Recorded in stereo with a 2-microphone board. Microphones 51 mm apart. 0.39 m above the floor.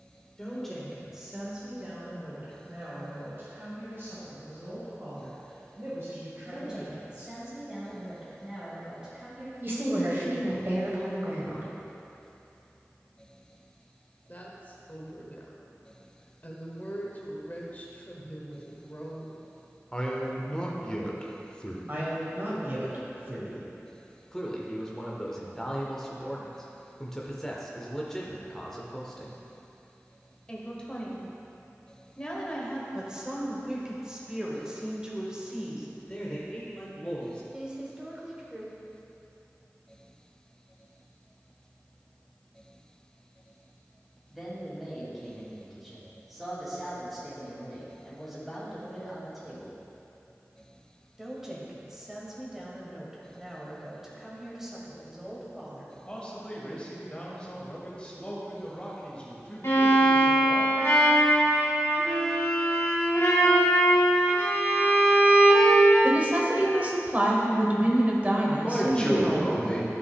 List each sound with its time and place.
0.4 s a woman speaking: 15° left (ahead or behind), 1.5 m; by 7.3 s 70° right (ahead or behind), 5 m
6.5 s a woman speaking: 15° right (ahead or behind), 2.5 m
9.6 s a woman speaking: 50° right (ahead or behind), 1.7 m
14.3 s a woman speaking: 35° left (ahead or behind), 1.1 m
19.9 s a man speaking: 20° left (ahead or behind), 0.8 m
21.9 s a man speaking: 45° right (ahead or behind), 1.9 m
24.3 s a man speaking: 10° left (ahead or behind), 0.8 m
30.5 s a woman speaking: 20° left (ahead or behind), 1.3 m
32.9 s a woman speaking: 15° right (ahead or behind), 1.2 m
36.1 s a man speaking: 20° left (ahead or behind), 1.2 m
37.5 s a woman speaking: 15° right (ahead or behind), 1.1 m
44.3 s a man speaking: centre (ahead or behind), 2.5 m
51.2 s a woman speaking: 10° right (ahead or behind), 1.5 m
56.1 s a man speaking: 20° left (ahead or behind), 1.8 m
59.6 s a violin: 60° left (ahead or behind), 1.9 m
66.0 s a woman speaking: 30° right (ahead or behind), 1.2 m
68.6 s a man speaking: 20° left (ahead or behind), 1.4 m